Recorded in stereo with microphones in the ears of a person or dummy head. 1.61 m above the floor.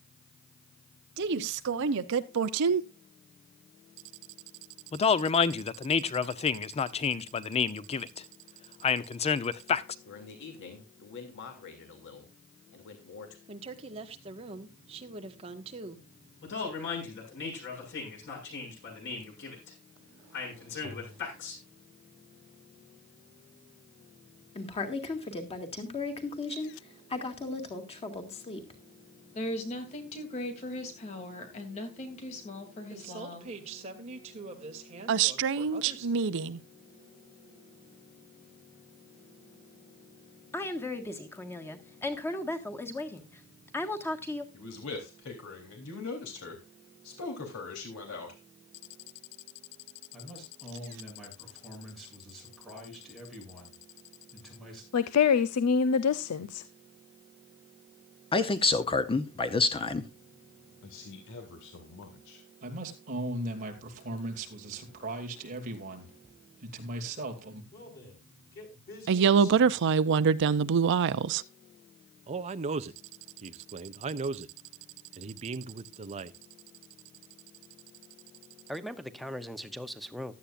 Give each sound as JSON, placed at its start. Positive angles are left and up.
{"t": 1.2, "sound": "a woman speaking", "side_deg": -60, "distance_m": 1.2}
{"t": 4.9, "sound": "a man speaking", "side_deg": 30, "distance_m": 0.8}
{"t": 10.1, "sound": "a man speaking", "side_deg": 65, "distance_m": 2.5}
{"t": 13.5, "sound": "a woman speaking", "side_deg": -30, "distance_m": 1.6}
{"t": 16.4, "sound": "a man speaking", "side_deg": 60, "distance_m": 7.0}
{"t": 20.8, "sound": "tapping", "side_deg": 75, "distance_m": 2.5}
{"t": 24.6, "sound": "a woman speaking", "side_deg": 30, "distance_m": 2.5}
{"t": 29.4, "sound": "a woman speaking", "side_deg": 40, "distance_m": 3.0}
{"t": 32.9, "sound": "a woman speaking", "side_deg": -35, "distance_m": 2.5}
{"t": 35.1, "sound": "a woman speaking", "side_deg": -55, "distance_m": 0.7}
{"t": 40.5, "sound": "a woman speaking", "side_deg": 15, "distance_m": 1.6}
{"t": 44.5, "sound": "a man speaking", "side_deg": 80, "distance_m": 3.5}
{"t": 50.1, "sound": "a man speaking", "side_deg": 0, "distance_m": 8.0}
{"t": 54.9, "sound": "a woman speaking", "side_deg": 80, "distance_m": 0.8}
{"t": 58.3, "sound": "a man speaking", "side_deg": 25, "distance_m": 0.8}
{"t": 60.8, "sound": "a man speaking", "side_deg": 70, "distance_m": 2.0}
{"t": 62.6, "sound": "a man speaking", "side_deg": -40, "distance_m": 2.5}
{"t": 67.7, "sound": "a man speaking", "side_deg": 50, "distance_m": 5.5}
{"t": 69.1, "sound": "a woman speaking", "side_deg": -65, "distance_m": 0.5}
{"t": 72.3, "sound": "a man speaking", "side_deg": -35, "distance_m": 0.6}
{"t": 78.7, "sound": "a man speaking", "side_deg": 0, "distance_m": 0.8}